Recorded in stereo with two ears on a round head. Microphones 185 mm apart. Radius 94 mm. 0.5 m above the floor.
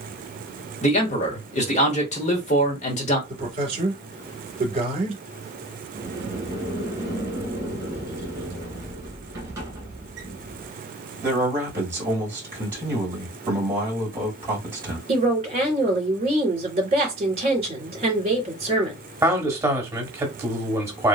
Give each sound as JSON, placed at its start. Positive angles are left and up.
{"t": 0.8, "sound": "a man speaking", "side_deg": 35, "distance_m": 1.3}
{"t": 3.3, "sound": "a man speaking", "side_deg": -30, "distance_m": 1.8}
{"t": 5.9, "sound": "a sliding door", "side_deg": -15, "distance_m": 2.0}
{"t": 11.2, "sound": "a man speaking", "side_deg": -15, "distance_m": 2.5}
{"t": 15.1, "sound": "a woman speaking", "side_deg": -30, "distance_m": 1.9}
{"t": 19.2, "sound": "a man speaking", "side_deg": -15, "distance_m": 1.3}